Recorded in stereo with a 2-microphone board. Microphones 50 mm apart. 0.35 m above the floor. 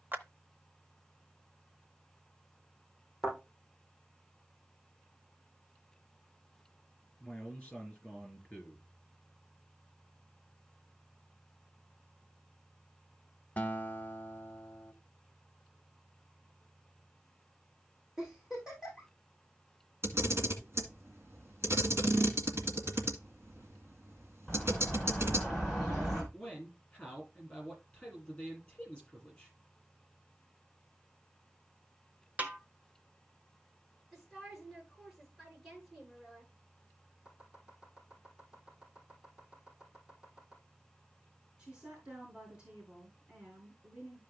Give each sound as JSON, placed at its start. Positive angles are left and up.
{"t": 0.1, "sound": "a clap", "side_deg": -40, "distance_m": 1.0}
{"t": 3.2, "sound": "a thud", "side_deg": -5, "distance_m": 6.0}
{"t": 7.2, "sound": "a man speaking", "side_deg": 20, "distance_m": 5.5}
{"t": 13.6, "sound": "a guitar", "side_deg": 30, "distance_m": 0.7}
{"t": 18.2, "sound": "a giggle", "side_deg": -10, "distance_m": 6.5}
{"t": 20.0, "sound": "a camera shutter", "side_deg": -50, "distance_m": 2.0}
{"t": 24.5, "sound": "a bird", "side_deg": 0, "distance_m": 3.5}
{"t": 26.3, "sound": "a man speaking", "side_deg": 15, "distance_m": 7.5}
{"t": 32.4, "sound": "a snare drum", "side_deg": -30, "distance_m": 1.3}
{"t": 34.1, "sound": "a woman speaking", "side_deg": 0, "distance_m": 7.0}
{"t": 37.2, "sound": "chopping", "side_deg": -15, "distance_m": 5.0}
{"t": 41.6, "sound": "a woman speaking", "side_deg": -20, "distance_m": 4.0}